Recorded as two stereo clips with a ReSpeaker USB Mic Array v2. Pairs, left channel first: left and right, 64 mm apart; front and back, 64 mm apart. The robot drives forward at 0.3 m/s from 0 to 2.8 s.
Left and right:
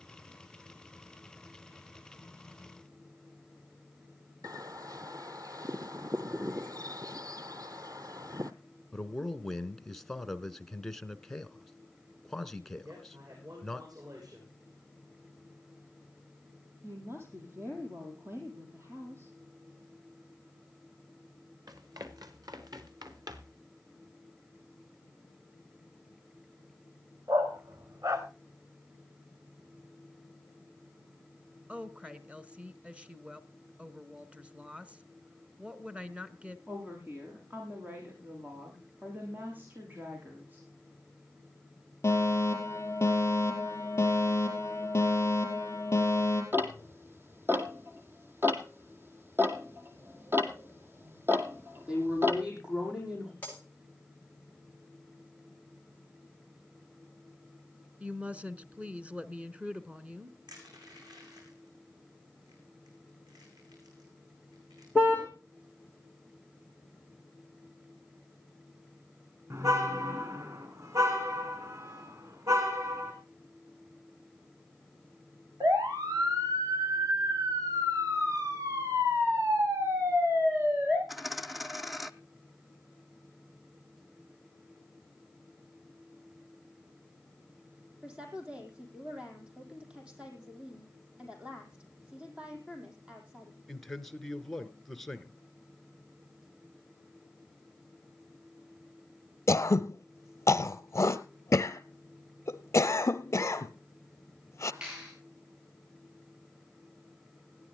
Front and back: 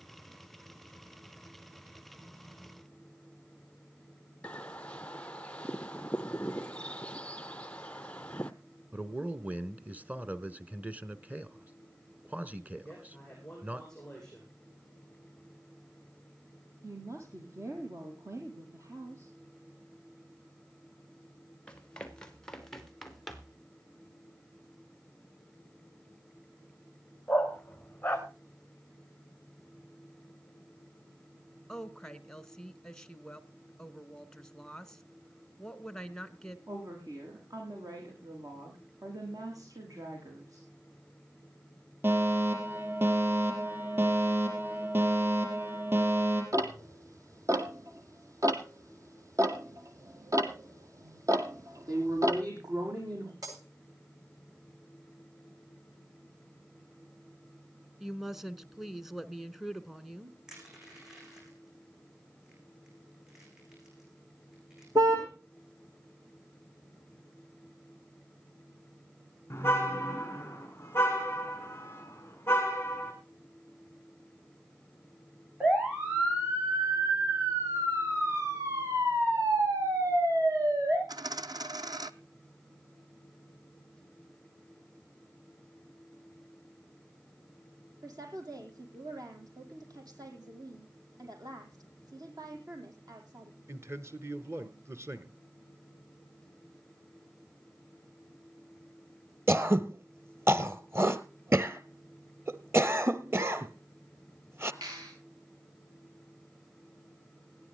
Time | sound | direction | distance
4.4 | a bird | 70° right | 0.9 m
8.9 | a man speaking | 165° left | 1.1 m
12.8 | a man speaking | 80° right | 8 m
16.8 | a woman speaking | 140° right | 4.5 m
21.7 | running footsteps | 75° right | 3.5 m
27.3 | a dog barking | 70° right | 4 m
31.7 | a woman speaking | 60° right | 1.1 m
36.7 | a woman speaking | 155° right | 7.5 m
42.0 | a fire alarm | 130° left | 4.5 m
46.5 | ticking | 145° right | 1.8 m
51.9 | a woman speaking | 165° right | 6.5 m
53.4 | breaking glass | 155° left | 8.5 m
58.0 | a woman speaking | 100° right | 1.0 m
60.5 | crushing | 95° right | 8.5 m
65.0 | a car horn | 160° right | 4.5 m
69.5 | a car horn | 55° right | 4.5 m
75.6 | a siren | 100° right | 7 m
81.1 | a dropped coin | straight behind | 0.7 m
88.0 | a woman speaking | 165° right | 4.5 m
93.7 | a man speaking | 170° left | 1.7 m
99.5 | throat clearing | 130° left | 0.9 m
104.8 | a clap | 165° right | 9.5 m